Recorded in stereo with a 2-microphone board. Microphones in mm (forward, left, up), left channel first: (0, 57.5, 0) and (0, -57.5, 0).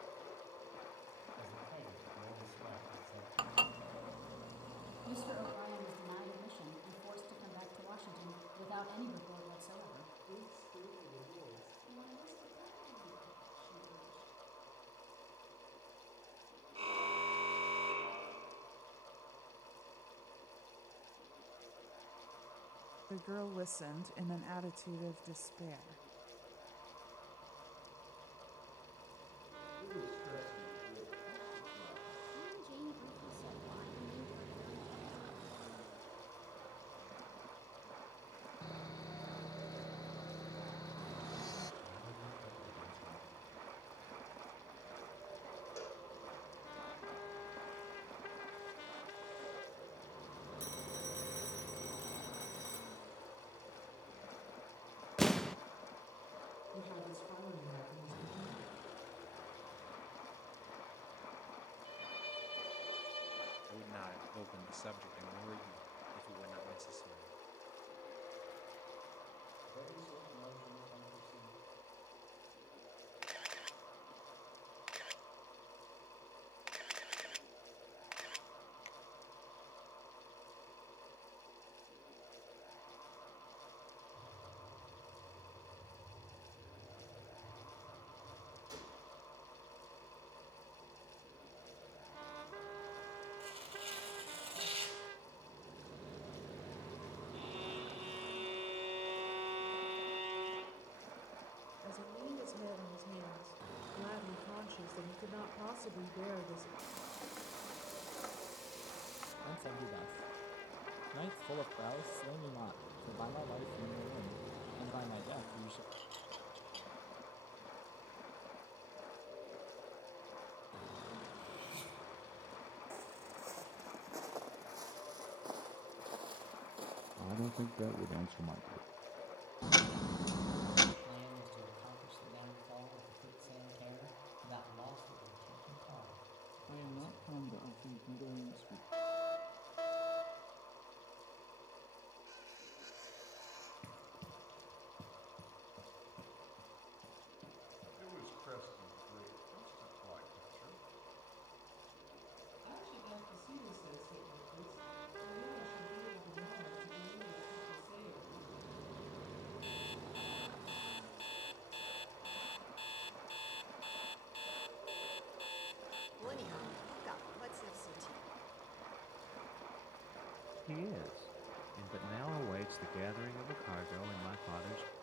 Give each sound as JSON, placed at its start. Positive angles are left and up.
{"t": 1.4, "sound": "a man speaking", "side_deg": -85, "distance_m": 5.5}
{"t": 3.4, "sound": "dishes clattering", "side_deg": -50, "distance_m": 0.6}
{"t": 5.1, "sound": "a woman speaking", "side_deg": -50, "distance_m": 5.0}
{"t": 10.2, "sound": "a woman speaking", "side_deg": -5, "distance_m": 4.0}
{"t": 11.9, "sound": "a woman speaking", "side_deg": -50, "distance_m": 7.5}
{"t": 16.8, "sound": "a car horn", "side_deg": -60, "distance_m": 4.0}
{"t": 23.1, "sound": "a woman speaking", "side_deg": -25, "distance_m": 0.6}
{"t": 29.8, "sound": "a man speaking", "side_deg": -40, "distance_m": 8.5}
{"t": 32.3, "sound": "a woman speaking", "side_deg": -35, "distance_m": 1.6}
{"t": 38.6, "sound": "sawing", "side_deg": 35, "distance_m": 0.7}
{"t": 41.8, "sound": "a man speaking", "side_deg": 40, "distance_m": 4.5}
{"t": 45.8, "sound": "a cowbell", "side_deg": 25, "distance_m": 3.0}
{"t": 50.6, "sound": "a phone ringing", "side_deg": -25, "distance_m": 1.6}
{"t": 55.2, "sound": "an explosion", "side_deg": 5, "distance_m": 0.5}
{"t": 56.7, "sound": "a woman speaking", "side_deg": 50, "distance_m": 4.0}
{"t": 61.9, "sound": "a violin", "side_deg": 60, "distance_m": 3.0}
{"t": 63.7, "sound": "a man speaking", "side_deg": 0, "distance_m": 1.1}
{"t": 69.7, "sound": "a man speaking", "side_deg": 35, "distance_m": 4.0}
{"t": 73.2, "sound": "a camera shutter", "side_deg": -5, "distance_m": 0.6}
{"t": 78.8, "sound": "a finger snap", "side_deg": 70, "distance_m": 0.7}
{"t": 84.2, "sound": "breathing", "side_deg": 35, "distance_m": 9.5}
{"t": 88.7, "sound": "a gunshot", "side_deg": -35, "distance_m": 3.5}
{"t": 93.4, "sound": "tearing paper", "side_deg": -60, "distance_m": 5.5}
{"t": 97.3, "sound": "a violin", "side_deg": -75, "distance_m": 3.0}
{"t": 101.8, "sound": "a woman speaking", "side_deg": -25, "distance_m": 3.5}
{"t": 106.8, "sound": "frying", "side_deg": 0, "distance_m": 2.0}
{"t": 109.4, "sound": "a man speaking", "side_deg": 55, "distance_m": 0.7}
{"t": 115.9, "sound": "dishes clattering", "side_deg": -60, "distance_m": 1.2}
{"t": 121.4, "sound": "cutlery clinking", "side_deg": -50, "distance_m": 10.0}
{"t": 122.9, "sound": "footsteps", "side_deg": -20, "distance_m": 4.0}
{"t": 127.2, "sound": "a man speaking", "side_deg": -40, "distance_m": 0.6}
{"t": 129.6, "sound": "ticking", "side_deg": 35, "distance_m": 0.6}
{"t": 131.1, "sound": "a man speaking", "side_deg": -60, "distance_m": 5.0}
{"t": 136.7, "sound": "a woman speaking", "side_deg": 70, "distance_m": 1.4}
{"t": 138.9, "sound": "a fire alarm", "side_deg": 35, "distance_m": 3.5}
{"t": 142.2, "sound": "cutlery clinking", "side_deg": -30, "distance_m": 3.0}
{"t": 143.8, "sound": "running footsteps", "side_deg": -15, "distance_m": 1.1}
{"t": 148.0, "sound": "a man speaking", "side_deg": -20, "distance_m": 5.5}
{"t": 152.6, "sound": "a woman speaking", "side_deg": -90, "distance_m": 10.0}
{"t": 159.6, "sound": "an alarm clock", "side_deg": 55, "distance_m": 1.0}
{"t": 166.2, "sound": "a woman speaking", "side_deg": -5, "distance_m": 2.5}
{"t": 170.7, "sound": "a man speaking", "side_deg": -15, "distance_m": 0.7}